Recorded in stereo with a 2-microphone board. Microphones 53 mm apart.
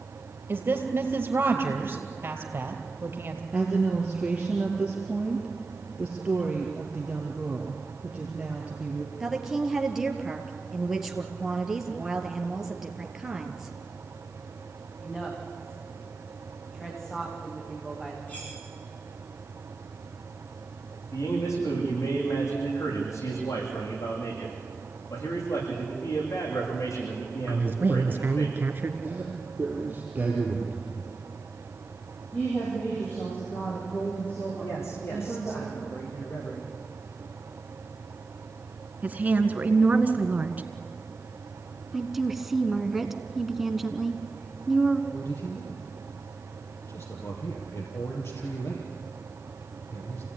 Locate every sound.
0.5 s a woman speaking: 45° right (ahead or behind), 3.5 m
3.5 s a woman speaking: 20° right (ahead or behind), 3 m
9.2 s a woman speaking: 10° right (ahead or behind), 3 m
15.0 s a woman speaking: 10° left (ahead or behind), 9.5 m
18.3 s cutlery clinking: 30° left (ahead or behind), 8 m
21.1 s a man speaking: 80° left, 8 m
27.5 s a man speaking: 40° right (ahead or behind), 1.7 m
29.0 s a man speaking: 35° right (ahead or behind), 4 m
32.3 s a woman speaking: 30° left (ahead or behind), 7.5 m
34.6 s a man speaking: 55° left (ahead or behind), 7.5 m
39.0 s a woman speaking: 30° right (ahead or behind), 1.6 m
41.9 s a woman speaking: 5° right (ahead or behind), 1.2 m
45.1 s a man speaking: 70° left (ahead or behind), 3.5 m